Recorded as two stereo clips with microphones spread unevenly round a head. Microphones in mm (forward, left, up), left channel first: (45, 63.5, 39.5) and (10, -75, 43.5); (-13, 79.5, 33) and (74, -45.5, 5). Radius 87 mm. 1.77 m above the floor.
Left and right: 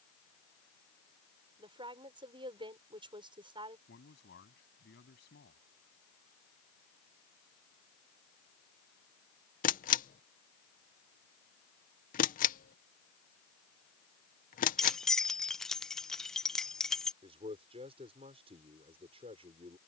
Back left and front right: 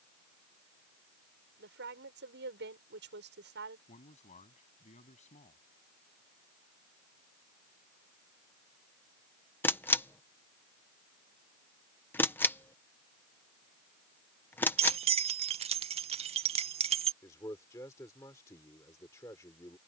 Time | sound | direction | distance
1.6 | a woman speaking | 50° right | ?
3.9 | a man speaking | 80° left | ?
9.6 | a camera shutter | 50° left | ?
14.8 | keys jangling | 15° right | ?
17.2 | a man speaking | 160° right | ?